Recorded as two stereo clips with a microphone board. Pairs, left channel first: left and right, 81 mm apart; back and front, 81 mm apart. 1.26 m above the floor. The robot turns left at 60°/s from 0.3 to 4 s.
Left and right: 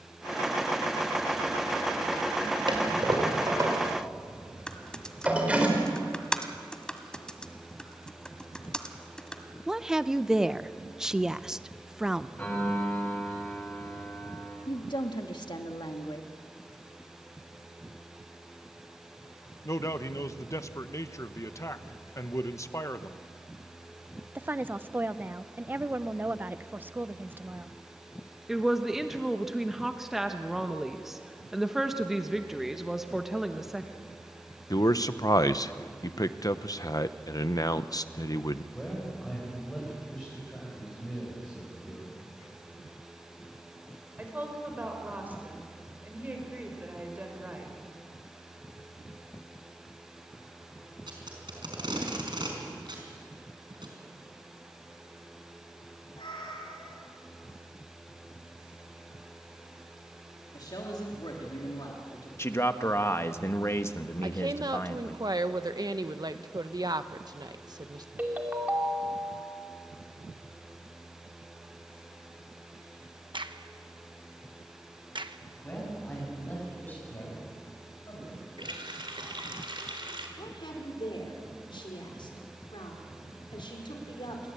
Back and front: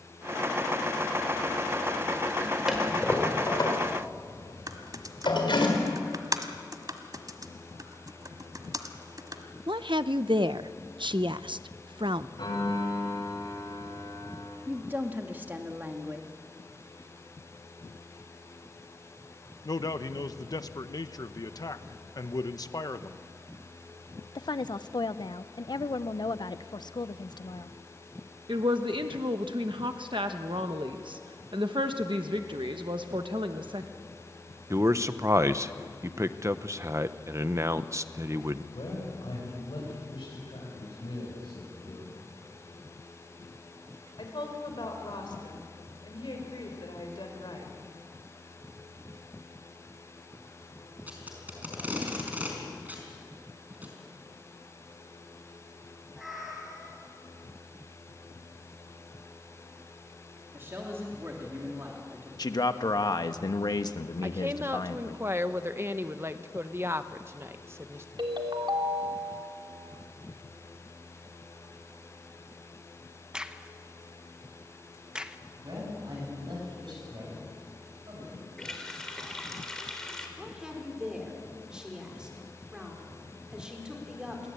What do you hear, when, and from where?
2.7 s a toilet flushing: 85° right, 4.5 m; by 5.7 s 165° right, 4.5 m
4.7 s typing on a keyboard: 10° left, 1.6 m
9.7 s a woman speaking: 10° right, 0.6 m
12.4 s a piano: 160° left, 9.5 m
14.7 s a woman speaking: 65° left, 1.9 m
19.6 s a man speaking: 140° left, 1.0 m
24.4 s a woman speaking: 155° right, 0.8 m
28.5 s a woman speaking: 5° right, 1.1 m
34.7 s a man speaking: 50° left, 0.9 m
38.7 s a man speaking: 170° left, 6.5 m
44.2 s a woman speaking: 160° right, 4.5 m
51.1 s tape being pulled: 70° right, 4.5 m
56.2 s a cat meowing: 85° left, 4 m
60.5 s a man speaking: 60° left, 3 m
62.4 s a man speaking: 145° left, 1.2 m
64.2 s a woman speaking: 60° right, 1.2 m
68.2 s a ringtone: 20° right, 2.5 m
73.3 s a crack: 80° right, 1.0 m
75.6 s a man speaking: 20° left, 9.5 m
77.1 s a man speaking: 40° left, 6 m
78.6 s a running tap: 95° right, 3.5 m
80.4 s a woman speaking: 80° left, 5 m